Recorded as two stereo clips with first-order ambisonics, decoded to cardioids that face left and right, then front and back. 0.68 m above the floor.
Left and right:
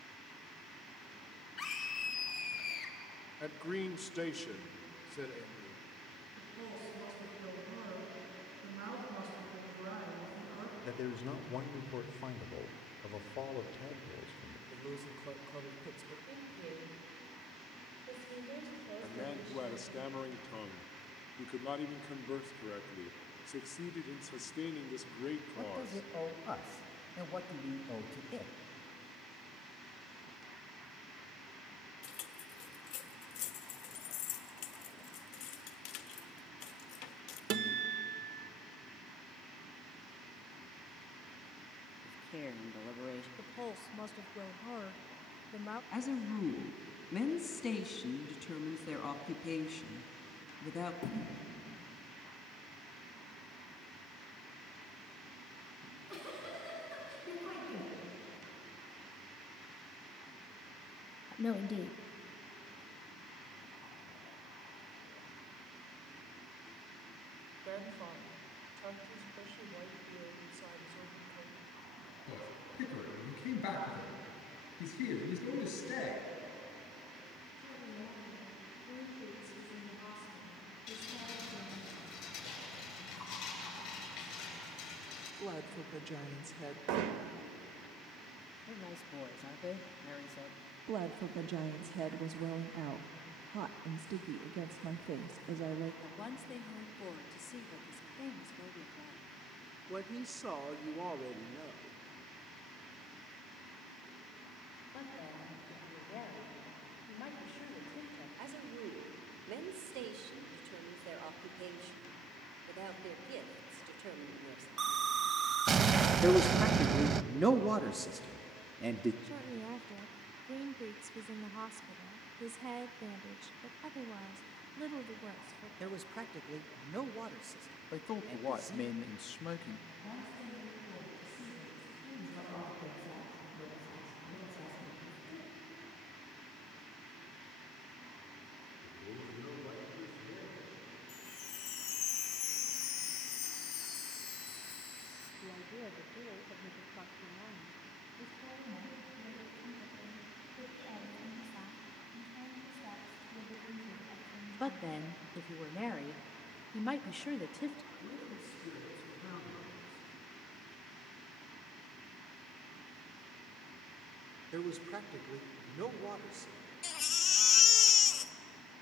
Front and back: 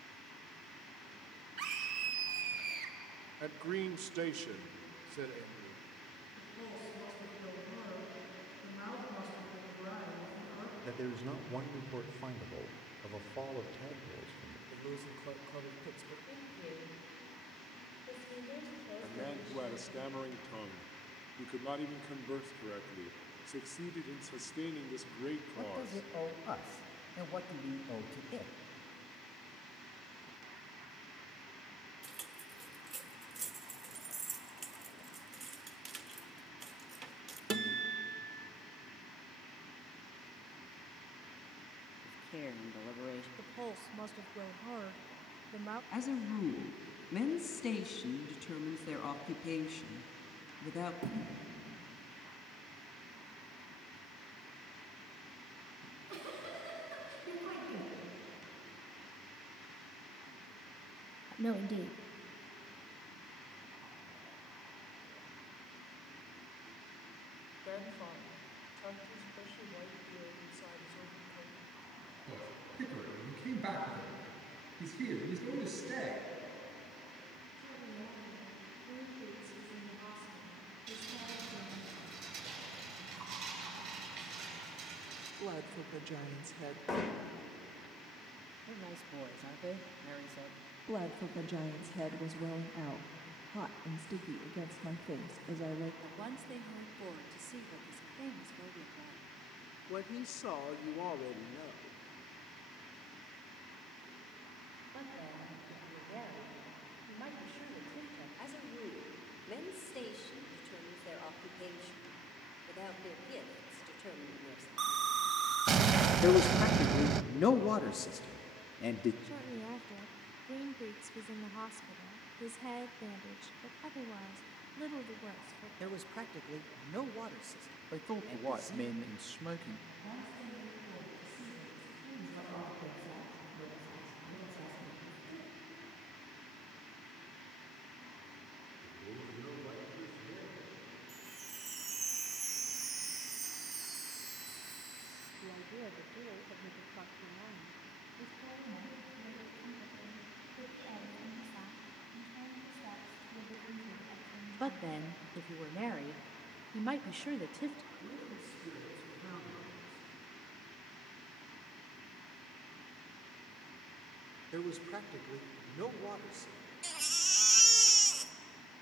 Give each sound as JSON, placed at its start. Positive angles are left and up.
{"t": 1.6, "sound": "a scream", "azimuth_deg": 160, "distance_m": 4.0}
{"t": 3.4, "sound": "a man speaking", "azimuth_deg": 175, "distance_m": 1.3}
{"t": 6.4, "sound": "a woman speaking", "azimuth_deg": -100, "distance_m": 10.0}
{"t": 10.8, "sound": "a man speaking", "azimuth_deg": 110, "distance_m": 1.5}
{"t": 14.7, "sound": "a man speaking", "azimuth_deg": -160, "distance_m": 2.0}
{"t": 16.3, "sound": "a woman speaking", "azimuth_deg": -60, "distance_m": 3.0}
{"t": 19.0, "sound": "a man speaking", "azimuth_deg": 90, "distance_m": 0.8}
{"t": 25.6, "sound": "a man speaking", "azimuth_deg": 35, "distance_m": 1.2}
{"t": 32.0, "sound": "keys jangling", "azimuth_deg": 115, "distance_m": 1.4}
{"t": 37.5, "sound": "a guitar", "azimuth_deg": -120, "distance_m": 1.3}
{"t": 42.0, "sound": "a man speaking", "azimuth_deg": 40, "distance_m": 0.6}
{"t": 43.4, "sound": "a woman speaking", "azimuth_deg": 145, "distance_m": 0.5}
{"t": 45.9, "sound": "a woman speaking", "azimuth_deg": 40, "distance_m": 1.2}
{"t": 51.0, "sound": "a thud", "azimuth_deg": 140, "distance_m": 7.0}
{"t": 55.8, "sound": "a giggle", "azimuth_deg": -165, "distance_m": 8.0}
{"t": 61.3, "sound": "a woman speaking", "azimuth_deg": 120, "distance_m": 0.7}
{"t": 67.7, "sound": "a woman speaking", "azimuth_deg": -65, "distance_m": 3.0}
{"t": 72.3, "sound": "a man speaking", "azimuth_deg": 120, "distance_m": 6.0}
{"t": 77.6, "sound": "a woman speaking", "azimuth_deg": 170, "distance_m": 9.5}
{"t": 80.9, "sound": "dripping", "azimuth_deg": 140, "distance_m": 9.5}
{"t": 85.4, "sound": "a woman speaking", "azimuth_deg": -160, "distance_m": 1.7}
{"t": 86.9, "sound": "hammering", "azimuth_deg": -90, "distance_m": 1.6}
{"t": 88.7, "sound": "a man speaking", "azimuth_deg": 145, "distance_m": 1.0}
{"t": 90.9, "sound": "a woman speaking", "azimuth_deg": -105, "distance_m": 1.0}
{"t": 96.0, "sound": "a woman speaking", "azimuth_deg": 150, "distance_m": 1.6}
{"t": 99.9, "sound": "a woman speaking", "azimuth_deg": -10, "distance_m": 0.7}
{"t": 104.9, "sound": "a woman speaking", "azimuth_deg": 140, "distance_m": 2.5}
{"t": 108.4, "sound": "a woman speaking", "azimuth_deg": -80, "distance_m": 2.0}
{"t": 114.8, "sound": "an explosion", "azimuth_deg": -140, "distance_m": 0.6}
{"t": 116.2, "sound": "a man speaking", "azimuth_deg": -20, "distance_m": 0.8}
{"t": 119.2, "sound": "a woman speaking", "azimuth_deg": -120, "distance_m": 0.8}
{"t": 125.8, "sound": "a man speaking", "azimuth_deg": -145, "distance_m": 0.7}
{"t": 127.9, "sound": "a man speaking", "azimuth_deg": 115, "distance_m": 0.7}
{"t": 129.9, "sound": "a woman speaking", "azimuth_deg": 180, "distance_m": 6.0}
{"t": 132.2, "sound": "a woman speaking", "azimuth_deg": 180, "distance_m": 9.0}
{"t": 138.8, "sound": "a man speaking", "azimuth_deg": 145, "distance_m": 9.5}
{"t": 141.1, "sound": "a chime", "azimuth_deg": 115, "distance_m": 4.0}
{"t": 145.4, "sound": "a woman speaking", "azimuth_deg": 175, "distance_m": 1.2}
{"t": 148.4, "sound": "a woman speaking", "azimuth_deg": -165, "distance_m": 5.0}
{"t": 154.6, "sound": "a woman speaking", "azimuth_deg": 170, "distance_m": 1.0}
{"t": 157.9, "sound": "a man speaking", "azimuth_deg": 125, "distance_m": 9.0}
{"t": 164.5, "sound": "a man speaking", "azimuth_deg": -130, "distance_m": 1.7}
{"t": 166.8, "sound": "a baby crying", "azimuth_deg": 110, "distance_m": 0.5}